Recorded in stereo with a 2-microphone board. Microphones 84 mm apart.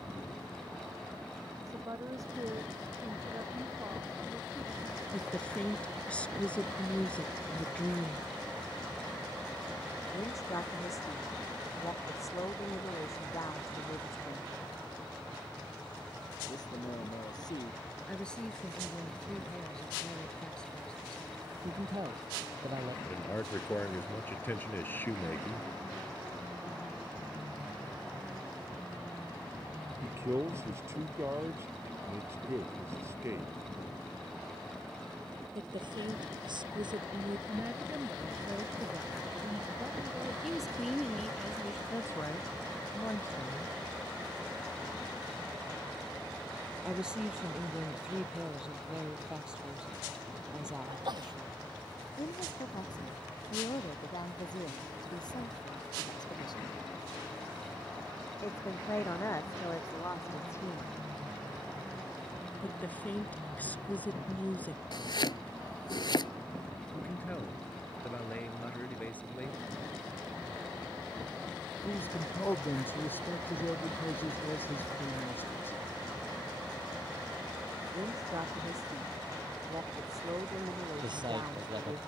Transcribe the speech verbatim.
The butter is cooled and put up in the cloth with the faint, exquisite music of a dream. Lynch got to his feet, walked with slow deliberation down to the river's brink. This the man may see. I received from England three pairs of very capsules. You can tell that I left an art requiring as much attention as shoemaking. He kills his two guards and makes good his escape. With the faint, exquisite music, imagine that I heard the rock. He was clean and neat as usual. That's right. One thing. I received from England three pairs of very fast horses, as I had assured. When was forgotten, he ordered the Grand Vizier to be sent for the expedition. It's been played on us till it's lost its meaning. With the faint, exquisite music. You can tell, the valet muttered evasively. Please compel them to respect his advertisers as his free masters. Lynch got to his feet, walked with slow deliberation down to the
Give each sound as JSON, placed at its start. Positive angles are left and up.
{"t": 1.6, "sound": "a woman speaking", "side_deg": -45}
{"t": 5.1, "sound": "a woman speaking", "side_deg": 15}
{"t": 10.1, "sound": "a woman speaking", "side_deg": 40}
{"t": 16.5, "sound": "a man speaking", "side_deg": 50}
{"t": 18.1, "sound": "a woman speaking", "side_deg": 10}
{"t": 21.6, "sound": "a man speaking", "side_deg": -50}
{"t": 23.1, "sound": "a man speaking", "side_deg": 25}
{"t": 30.0, "sound": "a man speaking", "side_deg": -35}
{"t": 35.5, "sound": "a woman speaking", "side_deg": -65}
{"t": 37.5, "sound": "a woman speaking", "side_deg": -25}
{"t": 40.4, "sound": "a woman speaking", "side_deg": 0}
{"t": 41.9, "sound": "a woman speaking", "side_deg": 30}
{"t": 46.8, "sound": "a woman speaking", "side_deg": -10}
{"t": 50.9, "sound": "a sneeze", "side_deg": -60}
{"t": 52.2, "sound": "a woman speaking", "side_deg": 55}
{"t": 58.4, "sound": "a woman speaking", "side_deg": 30}
{"t": 62.6, "sound": "a woman speaking", "side_deg": 20}
{"t": 64.9, "sound": "chopping", "side_deg": 60}
{"t": 66.9, "sound": "a man speaking", "side_deg": 20}
{"t": 71.8, "sound": "a man speaking", "side_deg": 25}
{"t": 77.9, "sound": "a woman speaking", "side_deg": -45}
{"t": 81.0, "sound": "a man speaking", "side_deg": -65}